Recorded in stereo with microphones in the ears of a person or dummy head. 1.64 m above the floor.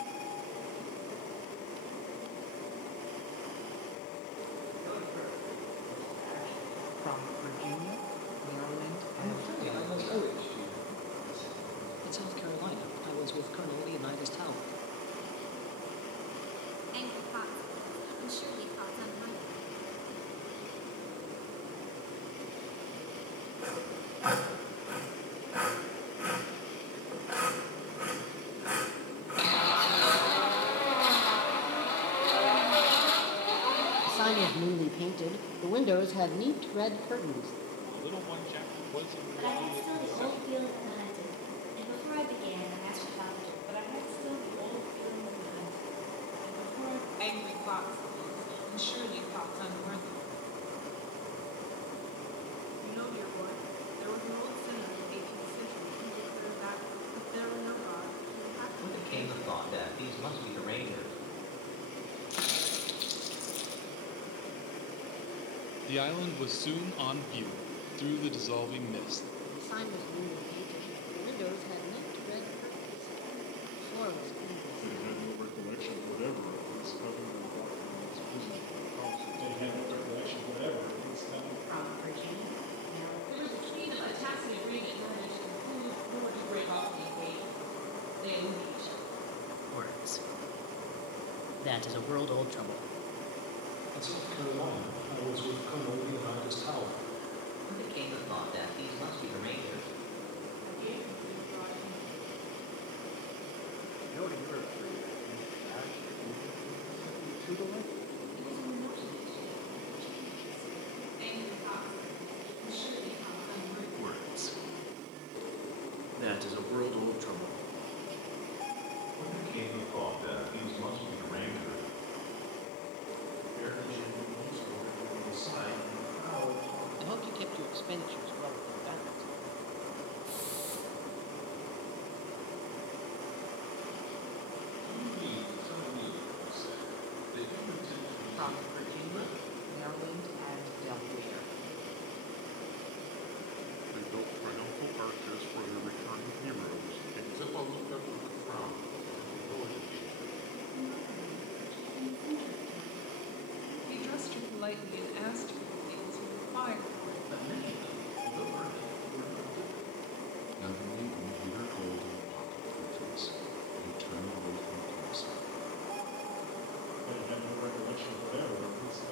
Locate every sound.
4.8 s a man speaking: 50° right (ahead or behind), 5.5 m
7.0 s a woman speaking: 35° left (ahead or behind), 0.9 m
9.2 s a man speaking: 15° right (ahead or behind), 2 m
12.1 s a man speaking: 75° left (ahead or behind), 1.1 m
16.9 s a woman speaking: 75° right (ahead or behind), 1.5 m
23.6 s sawing: 5° right (ahead or behind), 1.8 m
29.4 s a zipper: 15° left (ahead or behind), 2.5 m
34.1 s a man speaking: 25° left (ahead or behind), 0.8 m
37.9 s a man speaking: 15° left (ahead or behind), 1.0 m
39.4 s a woman speaking: 55° right (ahead or behind), 2.5 m
43.7 s a woman speaking: 35° right (ahead or behind), 2 m
47.2 s a woman speaking: 10° left (ahead or behind), 3.5 m
52.8 s a woman speaking: 75° right (ahead or behind), 1.2 m
58.8 s a man speaking: 25° left (ahead or behind), 2.5 m
62.3 s a crack: 55° left (ahead or behind), 0.8 m
65.9 s a man speaking: 40° left (ahead or behind), 0.7 m
69.6 s a man speaking: 55° left (ahead or behind), 0.8 m
74.8 s a man speaking: 55° left (ahead or behind), 1.1 m
79.4 s a man speaking: 40° right (ahead or behind), 6.5 m
81.7 s a woman speaking: 70° right (ahead or behind), 6 m
83.3 s a woman speaking: 80° right, 1.9 m
89.7 s a man speaking: 70° left (ahead or behind), 0.9 m
93.9 s a man speaking: 20° right (ahead or behind), 2.5 m
97.7 s a man speaking: 30° right (ahead or behind), 2.5 m
100.6 s a woman speaking: 50° right (ahead or behind), 5.5 m
104.1 s a man speaking: 25° left (ahead or behind), 1.3 m
108.4 s a woman speaking: 40° right (ahead or behind), 1.8 m
111.2 s a woman speaking: 30° right (ahead or behind), 5 m
114.0 s a man speaking: 60° right (ahead or behind), 1.2 m
119.2 s a man speaking: 15° right (ahead or behind), 7 m
123.5 s a man speaking: 45° right (ahead or behind), 5 m
127.0 s a man speaking: 30° right (ahead or behind), 1.0 m
130.2 s a hiss: 10° left (ahead or behind), 1.5 m
134.8 s a man speaking: 70° right (ahead or behind), 2.5 m
138.4 s a woman speaking: 20° right (ahead or behind), 1.1 m
143.9 s a man speaking: 60° right (ahead or behind), 0.6 m
147.3 s a man speaking: 15° left (ahead or behind), 2.5 m
150.7 s a woman speaking: 40° right (ahead or behind), 1.0 m
153.9 s a woman speaking: 50° left (ahead or behind), 1.4 m
157.3 s a man speaking: 85° right, 4 m
160.6 s a man speaking: 25° left (ahead or behind), 3.5 m
167.1 s a man speaking: 35° right (ahead or behind), 4.5 m